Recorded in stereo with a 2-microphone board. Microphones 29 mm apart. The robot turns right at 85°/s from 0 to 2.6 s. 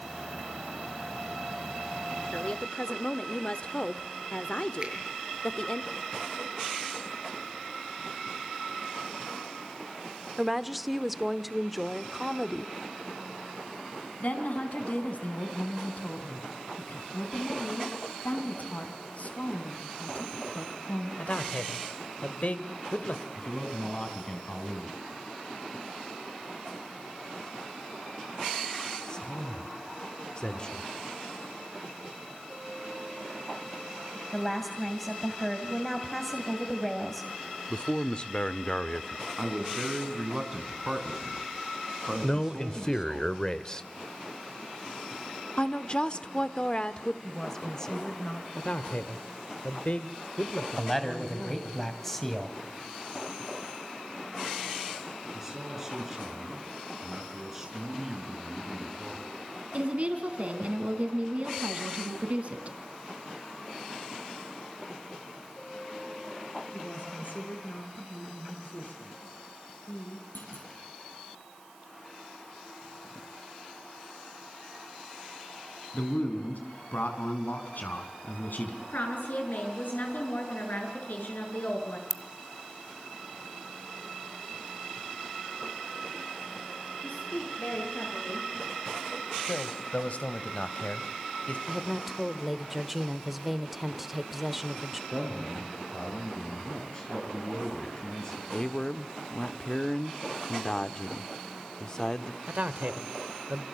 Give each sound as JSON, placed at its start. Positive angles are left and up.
{"t": 2.3, "sound": "a woman speaking", "side_deg": 45, "distance_m": 0.9}
{"t": 4.8, "sound": "a finger snap", "side_deg": -30, "distance_m": 7.5}
{"t": 10.4, "sound": "a woman speaking", "side_deg": 0, "distance_m": 1.1}
{"t": 14.2, "sound": "a woman speaking", "side_deg": 55, "distance_m": 4.0}
{"t": 21.2, "sound": "a man speaking", "side_deg": 55, "distance_m": 1.9}
{"t": 23.4, "sound": "a man speaking", "side_deg": 25, "distance_m": 4.0}
{"t": 29.0, "sound": "a man speaking", "side_deg": 30, "distance_m": 1.6}
{"t": 34.3, "sound": "a woman speaking", "side_deg": 5, "distance_m": 2.5}
{"t": 37.7, "sound": "a man speaking", "side_deg": 35, "distance_m": 0.9}
{"t": 39.4, "sound": "a man speaking", "side_deg": -25, "distance_m": 4.0}
{"t": 42.2, "sound": "a man speaking", "side_deg": 25, "distance_m": 1.3}
{"t": 45.6, "sound": "a woman speaking", "side_deg": 35, "distance_m": 1.1}
{"t": 47.2, "sound": "a woman speaking", "side_deg": 20, "distance_m": 2.5}
{"t": 48.6, "sound": "a man speaking", "side_deg": 50, "distance_m": 1.2}
{"t": 50.8, "sound": "a man speaking", "side_deg": 10, "distance_m": 3.0}
{"t": 55.3, "sound": "a man speaking", "side_deg": -15, "distance_m": 6.5}
{"t": 59.7, "sound": "a woman speaking", "side_deg": -45, "distance_m": 4.0}
{"t": 66.7, "sound": "a woman speaking", "side_deg": 85, "distance_m": 6.5}
{"t": 70.3, "sound": "a clunk", "side_deg": 80, "distance_m": 7.5}
{"t": 75.9, "sound": "a man speaking", "side_deg": 75, "distance_m": 4.5}
{"t": 78.8, "sound": "a woman speaking", "side_deg": 75, "distance_m": 8.0}
{"t": 82.1, "sound": "a ringtone", "side_deg": 0, "distance_m": 1.1}
{"t": 87.0, "sound": "a woman speaking", "side_deg": 65, "distance_m": 8.5}
{"t": 89.5, "sound": "a man speaking", "side_deg": 50, "distance_m": 1.9}
{"t": 91.7, "sound": "a woman speaking", "side_deg": -5, "distance_m": 1.5}
{"t": 95.1, "sound": "a man speaking", "side_deg": 25, "distance_m": 8.0}
{"t": 98.5, "sound": "a man speaking", "side_deg": 25, "distance_m": 0.9}
{"t": 102.5, "sound": "a man speaking", "side_deg": -55, "distance_m": 1.6}